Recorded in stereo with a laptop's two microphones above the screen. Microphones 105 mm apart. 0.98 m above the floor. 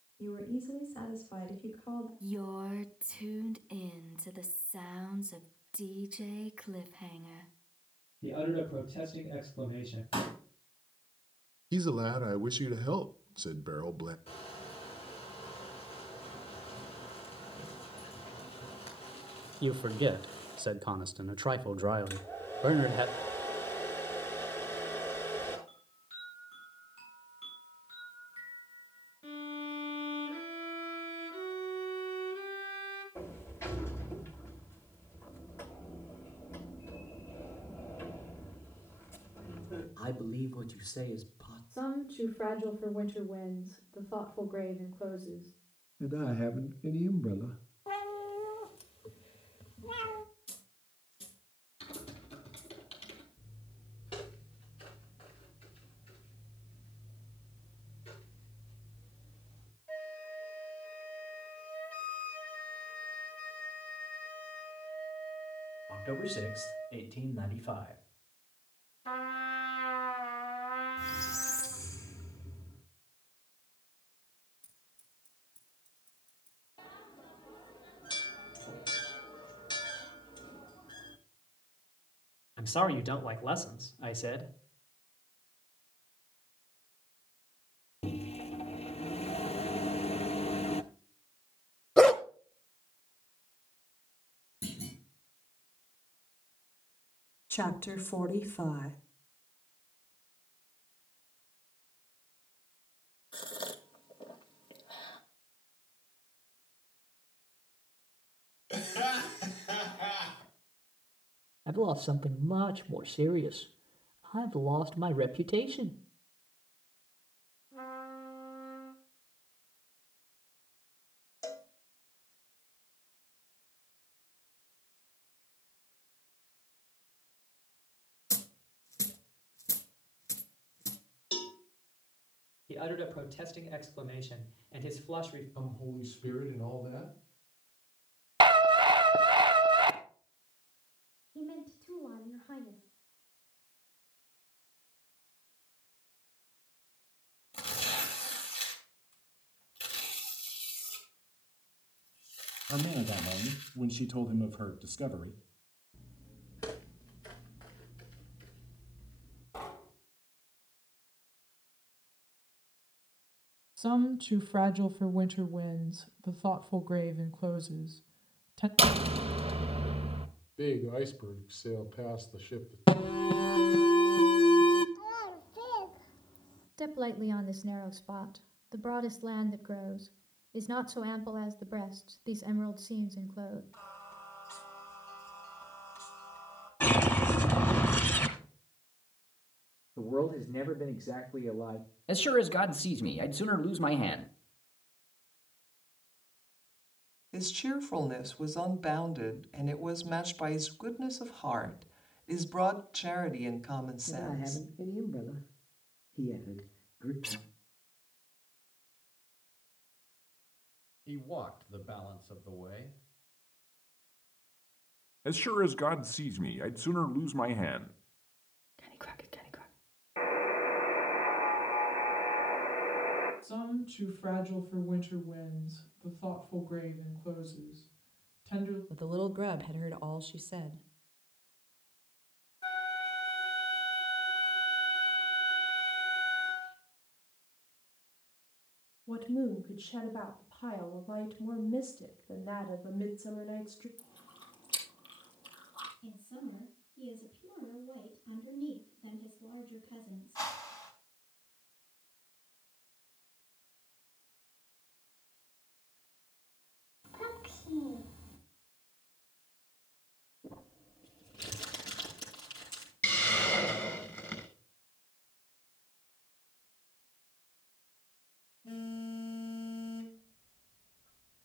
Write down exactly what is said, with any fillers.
You were easily satisfied if you called. You're tuned in to the sounds of D J Cliffhanger. He uttered a protesting exclamation. He's a lad I wish you to help, said Beryl bland. You forget, said Coniston, a trifle dryly. Bernard had... I believe what you say is pot. Some too fragile for winter winds, the thoughtful grave encloses. And I haven't any umbrella. October sixth, eighteen ninety-five. I'm sorry you don't like lessons, I said. Chapter forty-five. I've lost something much more serious. I've lost my reputation. He uttered a protesting exclamation, and his flush re- um, Holy Spirit and all that? He meant Toulon, Your Highness. Her manner that morning, when she told him of her discovery. Some too fragile for winter winds, the thoughtful grave encloses. Ten- Big icebergs sailed past the ship. Step lightly on this narrow spot, the broadest land that grows, is not so ample as the breast these emerald seams enclose. The world has never been exactly alike. As sure as God sees me, I'd sooner lose my hand. His cheerfulness was unbounded, and it was matched by his goodness of heart, his broad charity and common sense. And I haven't any umbrella, he added. He walked the balance of the way. As sure as God sees me, I'd sooner lose my hand. Kenny Crockett, Kenny Crockett. Some too fragile for winter winds, the thoughtful grave encloses. Tender. But the little grub had heard all she said. What moon could shed about the pile a light more mystic than that of a midsummer night's dream? In summer, he is a purer white underneath than his larger cousins. Puppy.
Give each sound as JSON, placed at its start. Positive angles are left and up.
{"t": 0.2, "sound": "a woman speaking", "side_deg": 65, "distance_m": 3.0}
{"t": 2.2, "sound": "a woman speaking", "side_deg": -10, "distance_m": 1.0}
{"t": 8.2, "sound": "a man speaking", "side_deg": 55, "distance_m": 7.5}
{"t": 10.1, "sound": "a pop", "side_deg": 65, "distance_m": 5.0}
{"t": 11.7, "sound": "a man speaking", "side_deg": -45, "distance_m": 0.7}
{"t": 14.3, "sound": "crushing", "side_deg": 80, "distance_m": 7.0}
{"t": 19.6, "sound": "a man speaking", "side_deg": -50, "distance_m": 0.6}
{"t": 22.1, "sound": "a hair dryer", "side_deg": 25, "distance_m": 8.0}
{"t": 25.7, "sound": "a chime", "side_deg": 85, "distance_m": 7.0}
{"t": 29.2, "sound": "a violin", "side_deg": 55, "distance_m": 3.0}
{"t": 33.1, "sound": "a sliding door", "side_deg": 25, "distance_m": 3.0}
{"t": 40.0, "sound": "a man speaking", "side_deg": 40, "distance_m": 3.5}
{"t": 41.7, "sound": "a woman speaking", "side_deg": 20, "distance_m": 3.0}
{"t": 46.0, "sound": "a man speaking", "side_deg": 25, "distance_m": 1.2}
{"t": 47.9, "sound": "a cat meowing", "side_deg": 70, "distance_m": 1.4}
{"t": 50.5, "sound": "a dropped coin", "side_deg": 65, "distance_m": 4.5}
{"t": 51.8, "sound": "typing on a keyboard", "side_deg": 80, "distance_m": 4.0}
{"t": 53.4, "sound": "footsteps", "side_deg": 55, "distance_m": 8.0}
{"t": 59.9, "sound": "a flute", "side_deg": 15, "distance_m": 4.5}
{"t": 65.9, "sound": "a man speaking", "side_deg": 80, "distance_m": 5.5}
{"t": 69.0, "sound": "a trumpet", "side_deg": 70, "distance_m": 2.0}
{"t": 71.0, "sound": "a squeak", "side_deg": 30, "distance_m": 0.7}
{"t": 74.6, "sound": "scissors", "side_deg": 45, "distance_m": 5.5}
{"t": 76.8, "sound": "a bell", "side_deg": 50, "distance_m": 1.6}
{"t": 82.6, "sound": "a man speaking", "side_deg": 65, "distance_m": 1.8}
{"t": 88.0, "sound": "a microwave", "side_deg": 85, "distance_m": 0.6}
{"t": 92.0, "sound": "a dog barking", "side_deg": 5, "distance_m": 0.8}
{"t": 94.6, "sound": "a clunk", "side_deg": 85, "distance_m": 7.0}
{"t": 97.5, "sound": "a woman speaking", "side_deg": 20, "distance_m": 2.0}
{"t": 103.3, "sound": "a gasp", "side_deg": 55, "distance_m": 1.6}
{"t": 108.7, "sound": "laughter", "side_deg": 80, "distance_m": 5.0}
{"t": 111.7, "sound": "a man speaking", "side_deg": -65, "distance_m": 0.7}
{"t": 117.7, "sound": "a trumpet", "side_deg": 40, "distance_m": 4.5}
{"t": 121.4, "sound": "a cowbell", "side_deg": 30, "distance_m": 1.1}
{"t": 128.3, "sound": "a dropped coin", "side_deg": 30, "distance_m": 1.7}
{"t": 131.3, "sound": "a cowbell", "side_deg": 65, "distance_m": 1.9}
{"t": 132.7, "sound": "a man speaking", "side_deg": 80, "distance_m": 3.5}
{"t": 135.6, "sound": "a man speaking", "side_deg": 75, "distance_m": 5.0}
{"t": 138.4, "sound": "a scream", "side_deg": -50, "distance_m": 0.6}
{"t": 141.3, "sound": "a woman speaking", "side_deg": 55, "distance_m": 2.0}
{"t": 147.5, "sound": "tearing paper", "side_deg": 75, "distance_m": 2.5}
{"t": 152.7, "sound": "a man speaking", "side_deg": -60, "distance_m": 1.5}
{"t": 155.9, "sound": "footsteps", "side_deg": 25, "distance_m": 3.0}
{"t": 159.5, "sound": "knocking", "side_deg": 30, "distance_m": 4.5}
{"t": 163.8, "sound": "a woman speaking", "side_deg": -50, "distance_m": 0.8}
{"t": 168.8, "sound": "a door slam", "side_deg": -80, "distance_m": 0.9}
{"t": 170.6, "sound": "a man speaking", "side_deg": 55, "distance_m": 1.7}
{"t": 172.9, "sound": "an alarm", "side_deg": 60, "distance_m": 0.6}
{"t": 174.9, "sound": "a child speaking", "side_deg": 45, "distance_m": 0.7}
{"t": 176.8, "sound": "a woman speaking", "side_deg": -40, "distance_m": 0.9}
{"t": 183.7, "sound": "singing", "side_deg": 30, "distance_m": 7.5}
{"t": 186.8, "sound": "a whoosh", "side_deg": 25, "distance_m": 1.3}
{"t": 190.0, "sound": "a man speaking", "side_deg": 40, "distance_m": 1.5}
{"t": 192.1, "sound": "a man speaking", "side_deg": 70, "distance_m": 1.3}
{"t": 197.3, "sound": "a woman speaking", "side_deg": 0, "distance_m": 2.5}
{"t": 204.1, "sound": "a man speaking", "side_deg": 30, "distance_m": 1.6}
{"t": 207.2, "sound": "a guitar", "side_deg": 0, "distance_m": 0.6}
{"t": 211.1, "sound": "a man speaking", "side_deg": 50, "distance_m": 1.9}
{"t": 215.2, "sound": "a man speaking", "side_deg": 25, "distance_m": 0.6}
{"t": 218.8, "sound": "whispering", "side_deg": 10, "distance_m": 2.0}
{"t": 220.2, "sound": "a buzzer", "side_deg": 85, "distance_m": 2.5}
{"t": 223.4, "sound": "a woman speaking", "side_deg": 80, "distance_m": 8.0}
{"t": 228.9, "sound": "a woman speaking", "side_deg": -60, "distance_m": 1.1}
{"t": 232.6, "sound": "a flute", "side_deg": 80, "distance_m": 4.0}
{"t": 239.1, "sound": "a woman speaking", "side_deg": 60, "distance_m": 2.0}
{"t": 244.0, "sound": "chewing", "side_deg": 50, "distance_m": 4.0}
{"t": 246.0, "sound": "a woman speaking", "side_deg": 55, "distance_m": 7.0}
{"t": 250.3, "sound": "a whoosh", "side_deg": 35, "distance_m": 4.0}
{"t": 257.0, "sound": "a child speaking", "side_deg": 65, "distance_m": 5.0}
{"t": 260.4, "sound": "crumpling", "side_deg": 45, "distance_m": 7.5}
{"t": 263.0, "sound": "a hiss", "side_deg": 20, "distance_m": 5.5}
{"t": 268.6, "sound": "a phone buzzing", "side_deg": 55, "distance_m": 2.0}